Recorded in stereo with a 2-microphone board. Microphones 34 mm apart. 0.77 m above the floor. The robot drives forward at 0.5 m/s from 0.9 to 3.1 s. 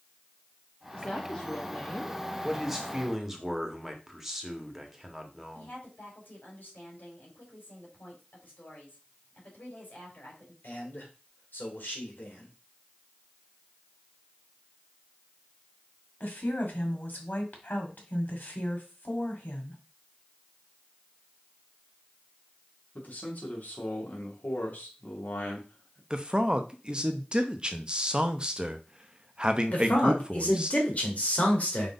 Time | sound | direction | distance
0.9 | a woman speaking | 25° left (ahead or behind) | 1.1 m
2.4 | a man speaking | 10° right (ahead or behind) | 1.8 m
5.5 | a woman speaking | 60° left (ahead or behind) | 4 m
10.6 | a man speaking | 60° left (ahead or behind) | 3.5 m
16.2 | a woman speaking | 60° left (ahead or behind) | 1.9 m
22.9 | a man speaking | 50° left (ahead or behind) | 2 m
26.1 | a man speaking | 25° right (ahead or behind) | 0.8 m
29.7 | a man speaking | 45° left (ahead or behind) | 2.5 m